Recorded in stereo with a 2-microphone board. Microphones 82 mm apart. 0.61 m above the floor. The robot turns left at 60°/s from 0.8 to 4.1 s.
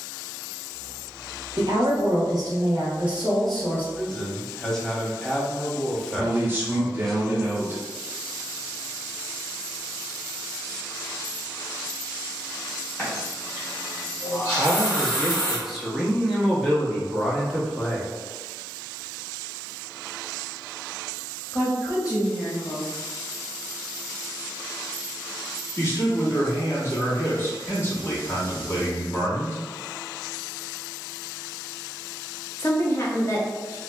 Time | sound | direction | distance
1.6 | a woman speaking | 70° right | 1.7 m
4.0 | a man speaking | 15° left (ahead or behind) | 1.0 m
6.2 | a man speaking | 25° right (ahead or behind) | 1.0 m
13.0 | a running tap | 30° left (ahead or behind) | 1.7 m
14.6 | a man speaking | centre (ahead or behind) | 1.0 m
21.5 | a woman speaking | 50° left (ahead or behind) | 1.6 m
25.8 | a man speaking | 30° left (ahead or behind) | 1.4 m
32.6 | a woman speaking | 35° left (ahead or behind) | 0.9 m